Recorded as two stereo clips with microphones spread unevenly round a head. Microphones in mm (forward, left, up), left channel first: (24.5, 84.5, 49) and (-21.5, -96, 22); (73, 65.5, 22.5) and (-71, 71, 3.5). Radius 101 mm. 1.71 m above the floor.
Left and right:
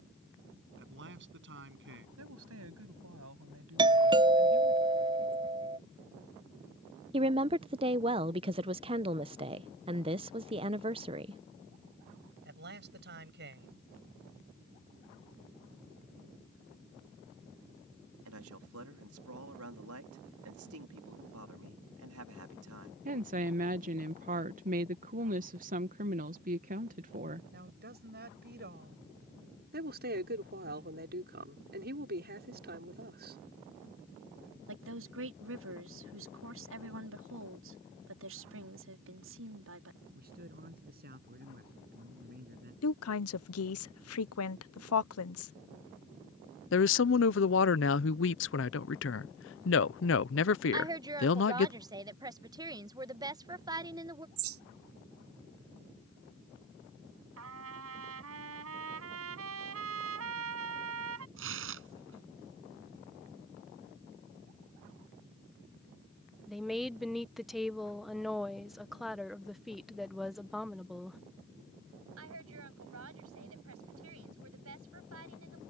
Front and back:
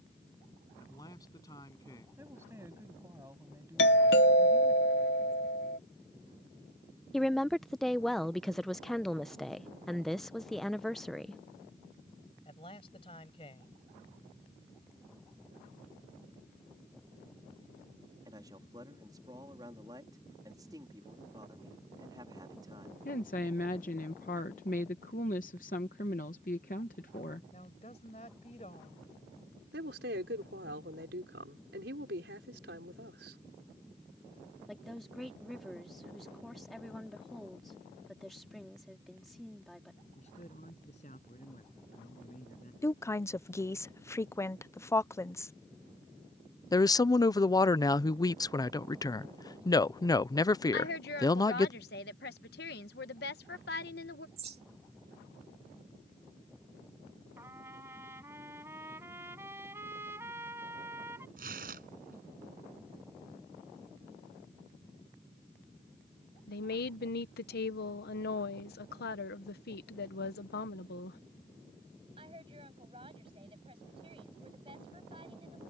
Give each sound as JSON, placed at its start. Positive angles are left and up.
{"t": 0.8, "sound": "a man speaking", "azimuth_deg": -75}
{"t": 2.2, "sound": "a woman speaking", "azimuth_deg": -105}
{"t": 3.8, "sound": "a doorbell", "azimuth_deg": -35}
{"t": 7.1, "sound": "a woman speaking", "azimuth_deg": -65}
{"t": 12.4, "sound": "a man speaking", "azimuth_deg": -70}
{"t": 18.2, "sound": "a man speaking", "azimuth_deg": -110}
{"t": 23.1, "sound": "a woman speaking", "azimuth_deg": -55}
{"t": 27.5, "sound": "a woman speaking", "azimuth_deg": -65}
{"t": 29.7, "sound": "a woman speaking", "azimuth_deg": -145}
{"t": 34.7, "sound": "a woman speaking", "azimuth_deg": -90}
{"t": 40.1, "sound": "a man speaking", "azimuth_deg": -60}
{"t": 42.8, "sound": "a woman speaking", "azimuth_deg": 70}
{"t": 46.7, "sound": "a woman speaking", "azimuth_deg": 60}
{"t": 50.7, "sound": "a woman speaking", "azimuth_deg": -30}
{"t": 54.4, "sound": "a bird", "azimuth_deg": -115}
{"t": 57.4, "sound": "a trumpet", "azimuth_deg": -100}
{"t": 61.4, "sound": "tearing paper", "azimuth_deg": -130}
{"t": 66.5, "sound": "a woman speaking", "azimuth_deg": -15}
{"t": 72.2, "sound": "a woman speaking", "azimuth_deg": -115}